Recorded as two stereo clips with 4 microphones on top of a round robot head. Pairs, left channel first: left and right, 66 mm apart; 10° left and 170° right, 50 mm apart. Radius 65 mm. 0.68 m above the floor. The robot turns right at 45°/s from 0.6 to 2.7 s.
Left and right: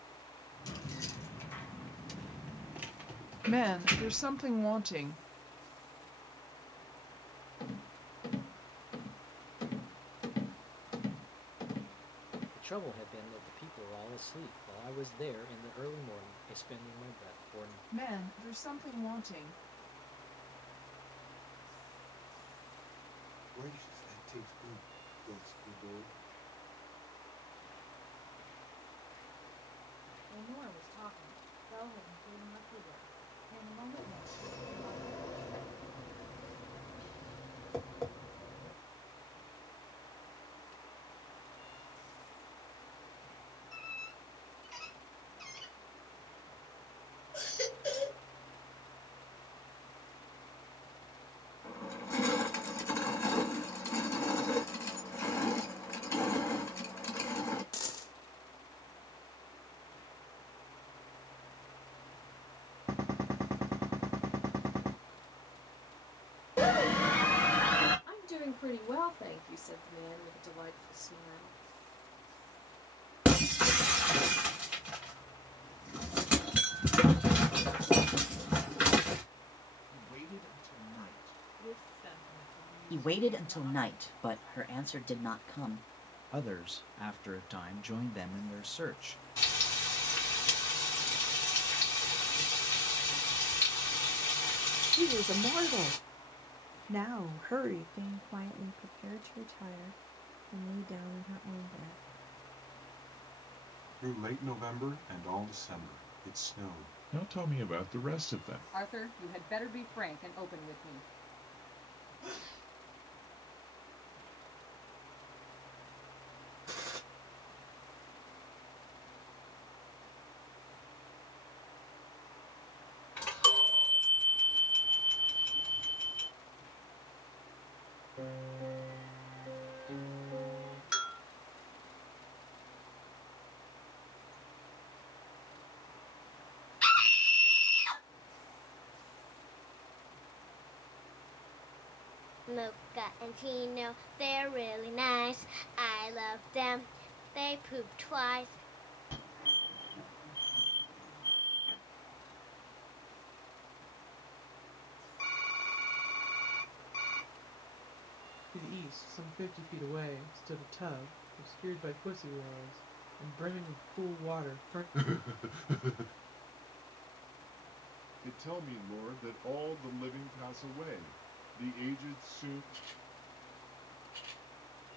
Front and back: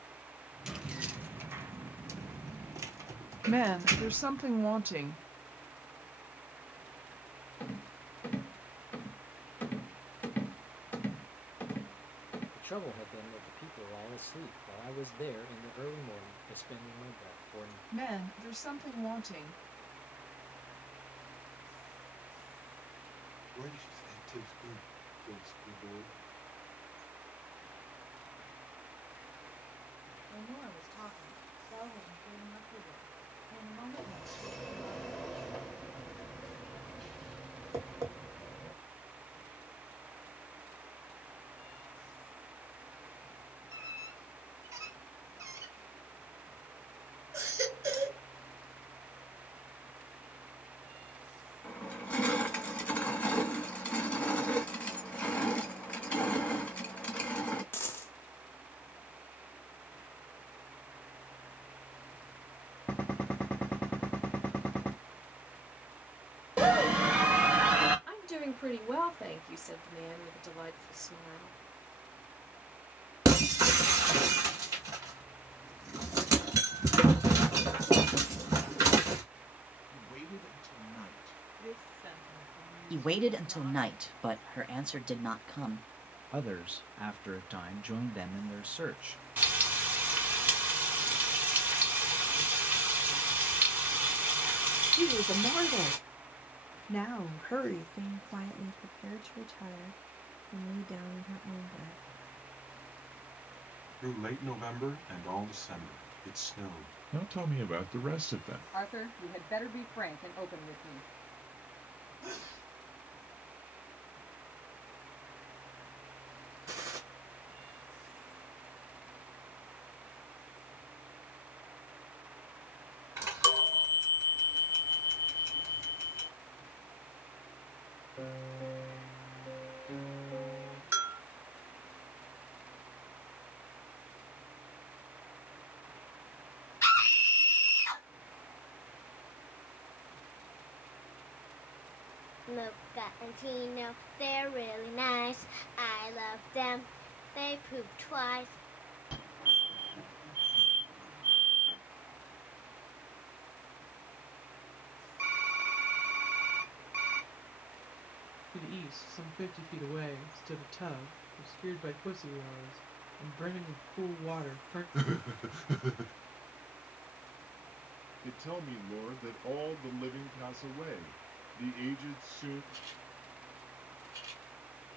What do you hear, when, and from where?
0.7 s keys jangling: 115° left, 0.6 m; by 4.4 s 155° right, 0.6 m
3.5 s a woman speaking: 155° right, 0.5 m
7.6 s a rattle: 70° left, 0.7 m
12.6 s a man speaking: 35° left, 0.6 m
17.9 s a woman speaking: 100° left, 1.4 m
23.6 s a man speaking: 85° right, 1.2 m
30.3 s a woman speaking: 60° right, 0.9 m
33.9 s a sliding door: 100° left, 1.0 m
37.7 s tapping: 175° left, 0.9 m
43.7 s a squeak: straight behind, 0.7 m
47.3 s a baby crying: 160° left, 0.7 m
51.6 s crushing: 70° left, 1.4 m
57.7 s a dropped coin: 55° left, 0.6 m
62.9 s a gunshot: 50° right, 1.0 m
66.6 s a scream: 140° left, 1.5 m
68.1 s a woman speaking: 90° left, 0.9 m
73.2 s breaking glass: 165° right, 1.3 m
79.9 s a man speaking: 80° left, 1.4 m
81.6 s a woman speaking: 150° left, 1.5 m
82.9 s a man speaking: 135° left, 0.7 m
86.3 s a man speaking: 170° right, 0.6 m
89.4 s frying: 140° left, 1.4 m
95.0 s a woman speaking: 50° right, 0.6 m
97.9 s a woman speaking: 95° right, 0.5 m
104.0 s a man speaking: 90° right, 1.3 m
107.1 s a man speaking: 165° right, 0.6 m
108.7 s a woman speaking: 25° left, 0.8 m
112.2 s a sneeze: 155° right, 1.6 m
116.7 s a gunshot: 140° right, 0.6 m
123.2 s a chime: 160° left, 1.2 m
128.2 s a piano: 85° right, 1.0 m
130.9 s a bell: 165° right, 1.2 m
136.8 s a scream: 35° left, 0.9 m
142.5 s singing: 25° right, 0.5 m
149.1 s a fire alarm: 115° right, 2 m
155.2 s typing on a keyboard: 145° left, 0.8 m
158.5 s a woman speaking: 65° right, 0.8 m
164.9 s laughter: 105° right, 0.9 m
168.2 s a man speaking: 125° right, 0.9 m
172.7 s a camera shutter: 150° right, 0.9 m